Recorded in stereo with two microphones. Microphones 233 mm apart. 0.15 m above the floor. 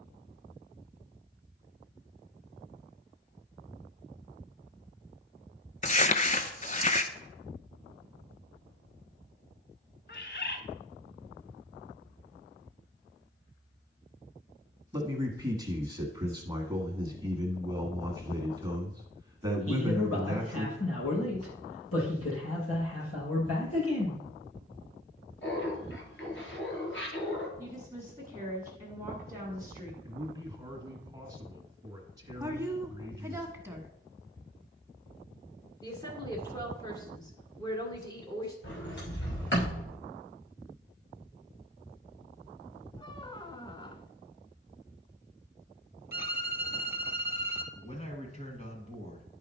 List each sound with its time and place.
5.8 s crumpling: 30° left (ahead or behind), 0.5 m
10.1 s a bird: 45° left (ahead or behind), 0.7 m
14.9 s a man speaking: 15° right (ahead or behind), 1.1 m
19.7 s a man speaking: 70° left (ahead or behind), 4 m
25.4 s laughter: 55° left (ahead or behind), 2 m
27.6 s a woman speaking: 15° right (ahead or behind), 1.4 m
30.0 s a man speaking: 15° right (ahead or behind), 1.6 m
32.4 s a woman speaking: 10° right (ahead or behind), 1.1 m
35.8 s a woman speaking: 15° left (ahead or behind), 1.7 m
38.6 s a sliding door: 50° left (ahead or behind), 3 m
43.0 s a squeak: 20° left (ahead or behind), 0.6 m
46.1 s a violin: 10° right (ahead or behind), 0.9 m
47.8 s a man speaking: 30° left (ahead or behind), 1.6 m